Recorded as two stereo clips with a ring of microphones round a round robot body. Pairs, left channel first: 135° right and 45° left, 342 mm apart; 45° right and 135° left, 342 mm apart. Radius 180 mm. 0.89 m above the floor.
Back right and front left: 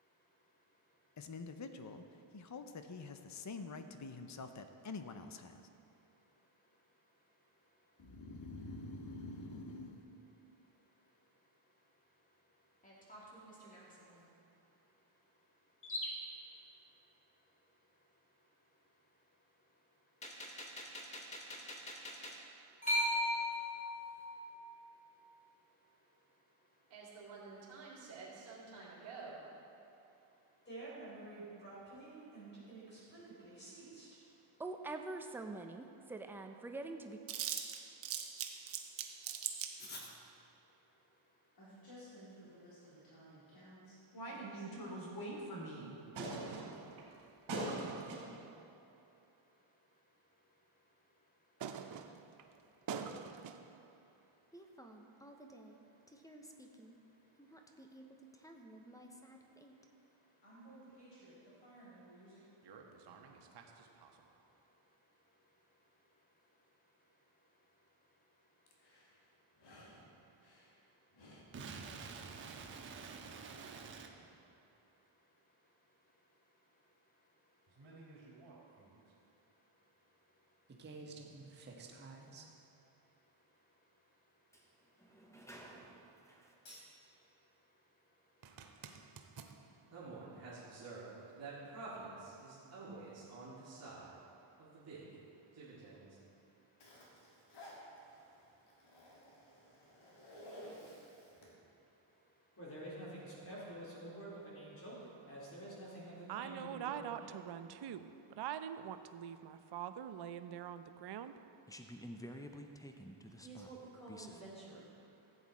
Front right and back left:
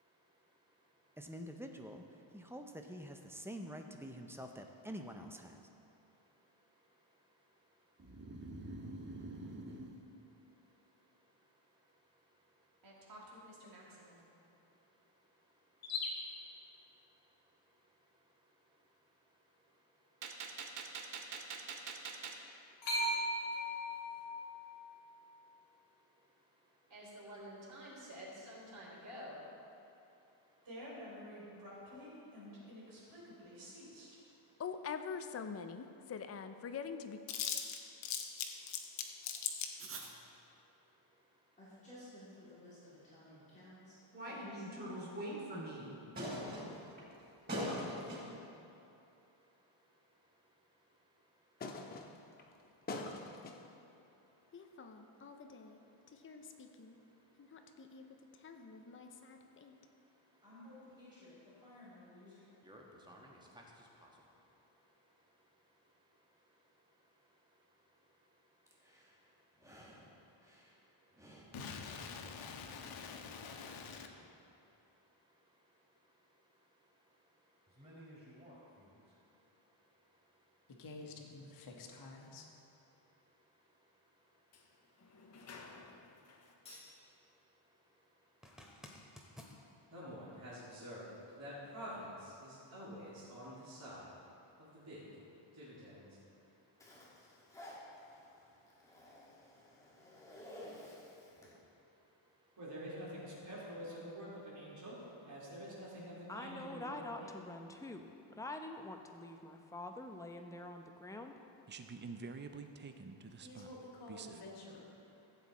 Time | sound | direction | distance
1.2 | a man speaking | 145° right | 0.7 m
8.0 | snoring | 170° right | 0.6 m
12.8 | a woman speaking | 160° left | 2.5 m
15.8 | a bird | 85° right | 1.4 m
20.2 | a gunshot | 160° left | 0.7 m
22.8 | a bell | 65° right | 3 m
26.9 | a woman speaking | 95° left | 4 m
30.6 | a woman speaking | 165° left | 4.5 m
34.6 | a woman speaking | 35° right | 0.6 m
37.3 | chewing | 5° right | 0.9 m
39.8 | writing | 175° left | 1.2 m
41.6 | a woman speaking | 115° right | 3 m
44.1 | a woman speaking | 160° right | 2.5 m
46.1 | a thud | 70° left | 4 m
51.6 | a thud | 15° left | 0.6 m
54.5 | a woman speaking | 60° right | 0.9 m
60.4 | a woman speaking | 145° right | 4 m
62.6 | a man speaking | 60° left | 1.5 m
68.7 | breathing | 145° right | 1.6 m
71.5 | an explosion | 15° right | 0.9 m
77.7 | a man speaking | 70° left | 4 m
80.7 | a woman speaking | 15° right | 1.4 m
84.5 | a sliding door | 55° right | 1.1 m
86.7 | cutlery clinking | 120° right | 4 m
88.4 | a zipper | 45° left | 0.8 m
89.9 | a man speaking | 90° left | 2 m
96.8 | a zipper | 125° right | 2.0 m
102.6 | a man speaking | 175° left | 3.5 m
106.3 | a woman speaking | 35° left | 0.6 m
111.7 | a man speaking | 155° left | 0.5 m
113.4 | a woman speaking | 60° right | 3.5 m